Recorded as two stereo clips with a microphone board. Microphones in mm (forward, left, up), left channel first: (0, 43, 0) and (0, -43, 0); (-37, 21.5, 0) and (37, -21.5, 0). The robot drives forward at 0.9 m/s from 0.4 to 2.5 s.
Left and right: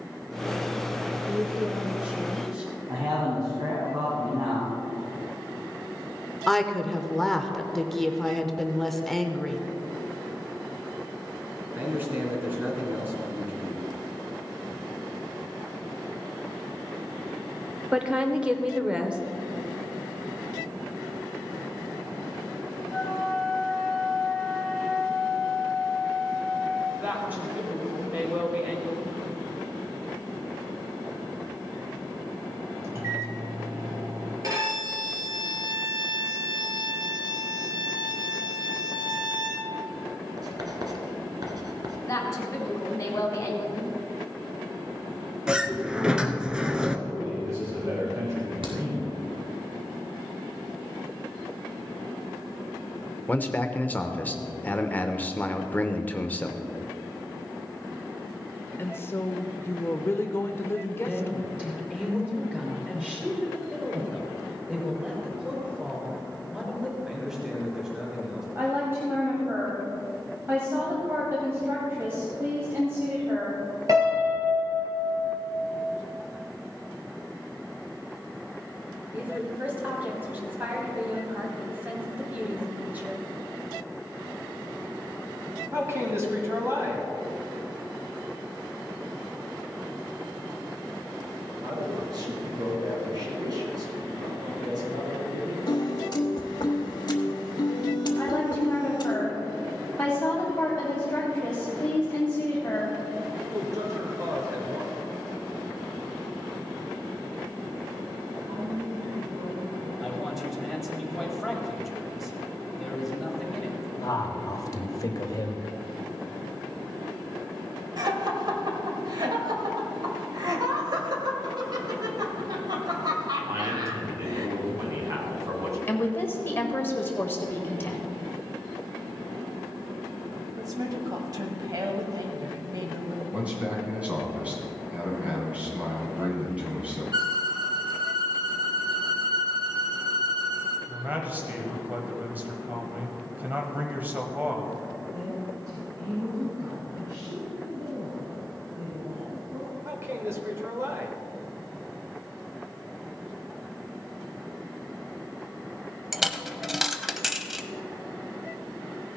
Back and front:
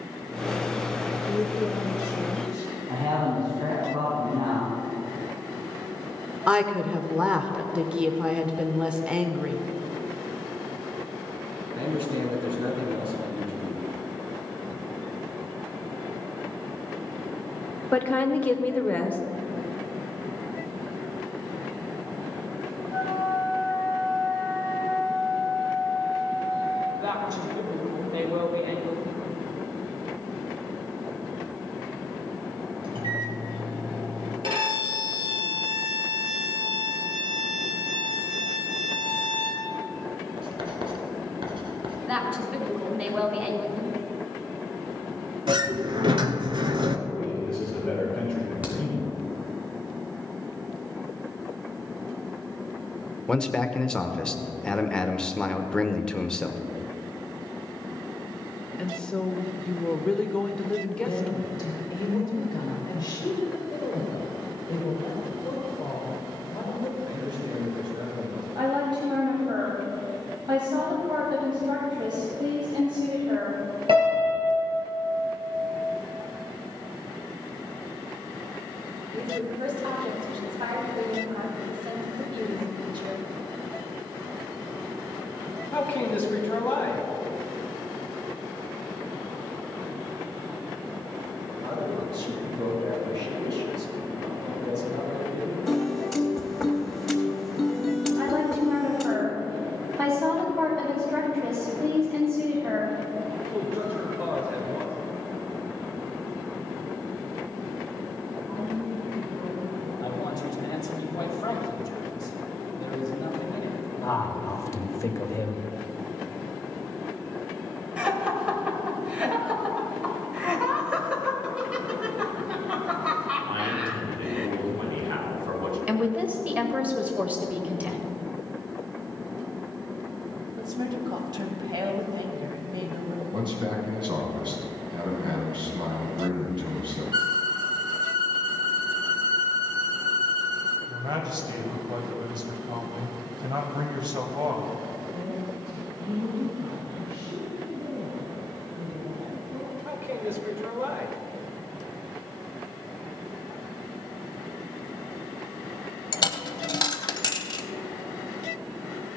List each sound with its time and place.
1.3 s a woman speaking: 105° right, 0.8 m; by 2.7 s 165° right, 1.4 m
2.9 s a man speaking: 50° right, 3 m
6.5 s a woman speaking: 10° left, 0.8 m
11.8 s a man speaking: 25° right, 3.5 m
17.9 s a woman speaking: 155° right, 0.9 m
22.9 s a flute: 5° left, 1.4 m
27.0 s a woman speaking: 25° right, 2 m
32.8 s a microwave: 35° right, 2.5 m
34.4 s a violin: 45° right, 2.5 m
40.4 s writing: 50° right, 1.5 m
42.1 s a woman speaking: 40° left, 2.5 m
45.5 s a sliding door: 10° right, 0.7 m
47.1 s a man speaking: 130° right, 2 m
48.6 s a crack: 100° right, 2 m
53.3 s a man speaking: 85° left, 0.8 m
58.8 s a woman speaking: 80° left, 0.9 m
61.1 s a woman speaking: 165° right, 4 m
67.0 s a man speaking: 5° right, 2.5 m
68.5 s a woman speaking: 30° right, 2 m
73.9 s a piano: 45° right, 3 m
79.1 s a woman speaking: 20° right, 3 m
85.7 s a man speaking: 145° right, 3 m
91.6 s a man speaking: 55° right, 5 m
95.7 s a piano: 65° left, 1.1 m
98.2 s a woman speaking: 25° left, 2.5 m
103.4 s a man speaking: 80° right, 1.6 m
108.5 s a woman speaking: 85° right, 3 m
110.0 s a man speaking: 175° right, 2 m
114.0 s a man speaking: 110° left, 1.1 m
118.0 s laughter: 100° right, 1.9 m
123.5 s a man speaking: 40° right, 3.5 m
125.9 s a woman speaking: 35° left, 1.5 m
130.6 s a woman speaking: 50° right, 1.8 m
133.3 s a man speaking: 15° right, 3.5 m
137.1 s a violin: 60° right, 2 m
140.9 s a man speaking: 25° right, 1.8 m
145.1 s a woman speaking: 50° right, 3.5 m
149.8 s a man speaking: 65° right, 1.4 m
156.1 s a dropped coin: 175° right, 0.7 m